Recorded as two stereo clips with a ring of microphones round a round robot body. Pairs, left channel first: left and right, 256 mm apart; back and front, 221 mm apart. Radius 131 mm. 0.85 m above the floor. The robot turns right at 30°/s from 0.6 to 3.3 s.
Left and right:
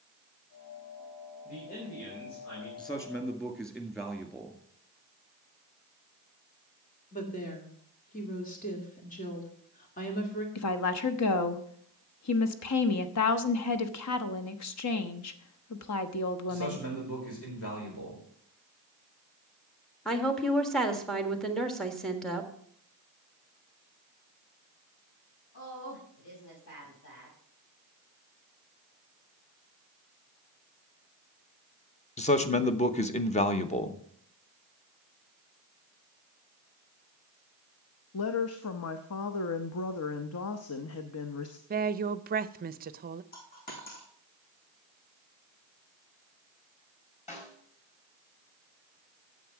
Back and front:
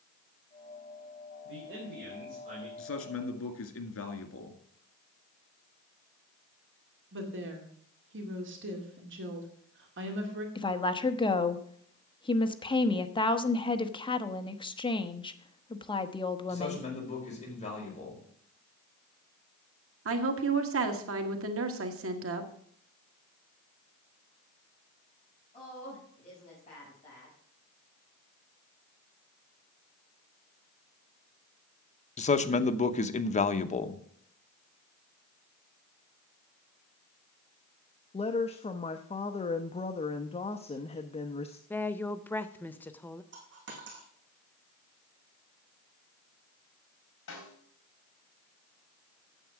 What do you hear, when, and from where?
1.4 s a man speaking: 25° left, 4 m; by 2.7 s 65° left, 4 m
2.8 s a man speaking: 160° left, 1.9 m; by 4.6 s 175° left, 1.9 m
7.1 s a woman speaking: 30° left, 2.5 m
10.6 s a woman speaking: 110° left, 1.1 m
16.5 s a man speaking: 120° left, 4.5 m
20.1 s a woman speaking: straight ahead, 1.6 m
25.5 s a woman speaking: 120° left, 6 m
32.2 s a man speaking: 140° left, 0.9 m
38.1 s a woman speaking: 115° left, 0.8 m
41.7 s a woman speaking: 105° right, 0.6 m
43.3 s a dropped coin: 35° left, 3.5 m
47.3 s a snare drum: 155° left, 4 m